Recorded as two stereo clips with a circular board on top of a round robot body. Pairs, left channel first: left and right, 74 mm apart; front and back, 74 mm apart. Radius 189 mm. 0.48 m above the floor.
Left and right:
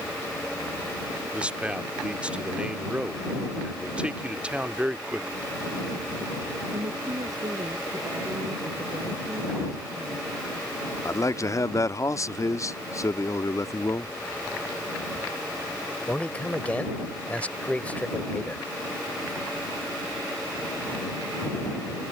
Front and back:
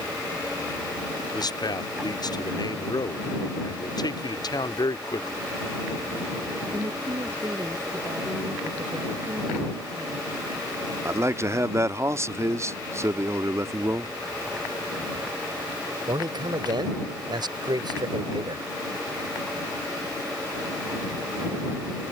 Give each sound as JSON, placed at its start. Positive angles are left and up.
{"t": 1.3, "sound": "a man speaking", "azimuth_deg": -15}
{"t": 6.7, "sound": "a woman speaking", "azimuth_deg": -125}
{"t": 11.1, "sound": "a man speaking", "azimuth_deg": 130}
{"t": 16.1, "sound": "a man speaking", "azimuth_deg": 165}